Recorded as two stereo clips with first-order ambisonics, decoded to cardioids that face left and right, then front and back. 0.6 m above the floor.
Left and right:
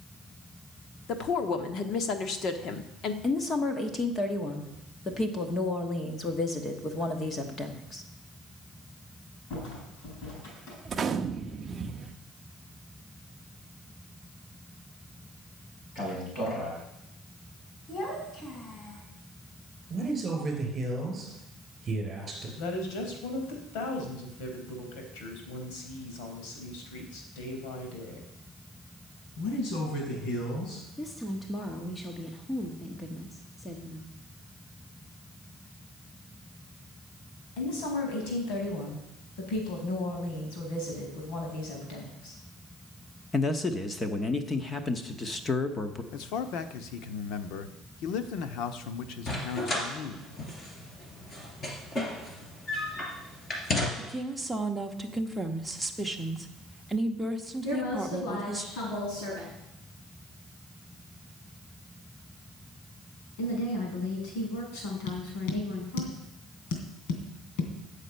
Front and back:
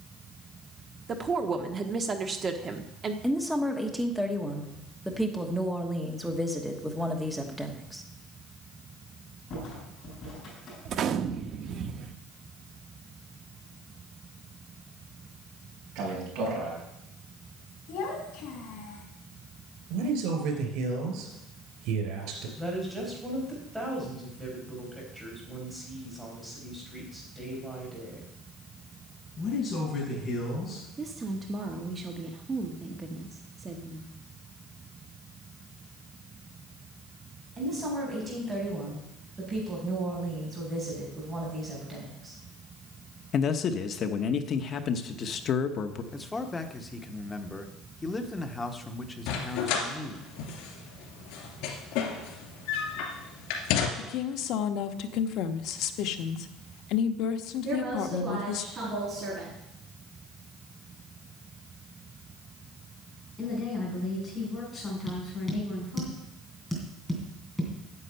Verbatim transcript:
The poor woman had misunderstood him, and in the summer of eighteen thirty-one, the people of New Orleans were visited with one of these epidemics. Calentorra. Yota. What is over the hills? He had asked. That is just one of the thousands of vivid little pictures one sees on the city streets day by day. What is over the hills? This time tomorrow we shall be at home, thank goodness, said Una. In the summer of eighteen thirty-one, the people of New Orleans were visited with one of these epidemics. And thus it is that when anything happens to disturb or... As far back as he can remember, he lived in a house from which his parents moved. The king saw enough to confirm his suspicions, and he burst into Your the apartment with his humble servant. In the day, I believed he worked sometimes for a neighboring farm.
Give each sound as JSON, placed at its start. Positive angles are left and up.
{"t": 1.1, "sound": "a woman speaking", "azimuth_deg": 120, "distance_m": 1.1}
{"t": 3.2, "sound": "a woman speaking", "azimuth_deg": 95, "distance_m": 1.1}
{"t": 9.5, "sound": "a rattle", "azimuth_deg": 65, "distance_m": 6.5}
{"t": 10.8, "sound": "a gunshot", "azimuth_deg": -150, "distance_m": 0.7}
{"t": 15.9, "sound": "a man speaking", "azimuth_deg": 150, "distance_m": 5.5}
{"t": 17.9, "sound": "a child speaking", "azimuth_deg": 30, "distance_m": 3.5}
{"t": 19.9, "sound": "a man speaking", "azimuth_deg": -160, "distance_m": 3.5}
{"t": 22.6, "sound": "a woman speaking", "azimuth_deg": 95, "distance_m": 3.5}
{"t": 29.4, "sound": "a man speaking", "azimuth_deg": 75, "distance_m": 5.0}
{"t": 31.0, "sound": "a woman speaking", "azimuth_deg": 155, "distance_m": 1.1}
{"t": 37.6, "sound": "a woman speaking", "azimuth_deg": 105, "distance_m": 5.0}
{"t": 43.3, "sound": "a man speaking", "azimuth_deg": 25, "distance_m": 0.9}
{"t": 46.1, "sound": "a man speaking", "azimuth_deg": 75, "distance_m": 1.0}
{"t": 49.3, "sound": "a dog barking", "azimuth_deg": 20, "distance_m": 2.5}
{"t": 54.0, "sound": "a woman speaking", "azimuth_deg": 0, "distance_m": 1.0}
{"t": 57.6, "sound": "a woman speaking", "azimuth_deg": 110, "distance_m": 5.5}
{"t": 63.4, "sound": "a woman speaking", "azimuth_deg": 80, "distance_m": 5.0}
{"t": 65.1, "sound": "tapping", "azimuth_deg": 90, "distance_m": 2.5}